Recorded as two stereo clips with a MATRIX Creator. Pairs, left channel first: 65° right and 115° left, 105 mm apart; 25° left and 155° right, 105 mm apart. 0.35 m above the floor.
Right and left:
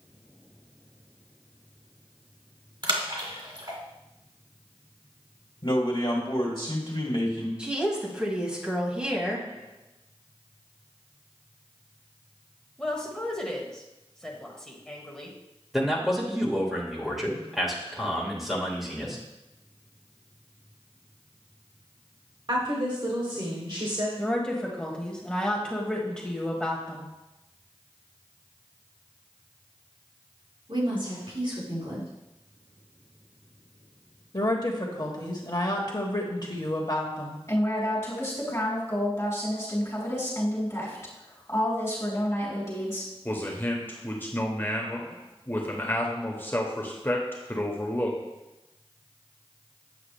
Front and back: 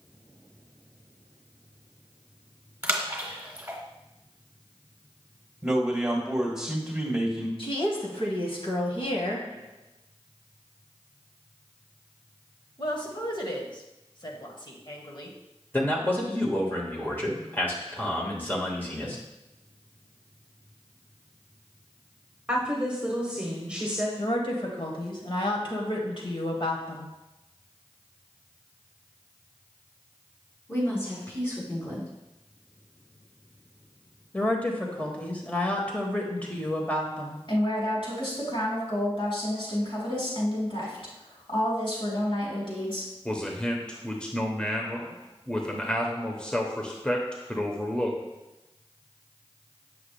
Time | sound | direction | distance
2.8 | a splash | 130° left | 1.8 m
5.6 | a man speaking | 75° right | 1.7 m
7.6 | a woman speaking | 35° left | 1.8 m
12.8 | a woman speaking | 10° left | 1.3 m
15.7 | a man speaking | 25° left | 1.3 m
22.5 | a woman speaking | 125° left | 1.1 m
24.2 | a woman speaking | 10° left | 1.4 m
30.7 | a woman speaking | 85° left | 3.5 m
34.3 | a woman speaking | 45° right | 1.2 m
37.5 | a woman speaking | 5° right | 3 m
43.2 | a man speaking | 40° right | 0.9 m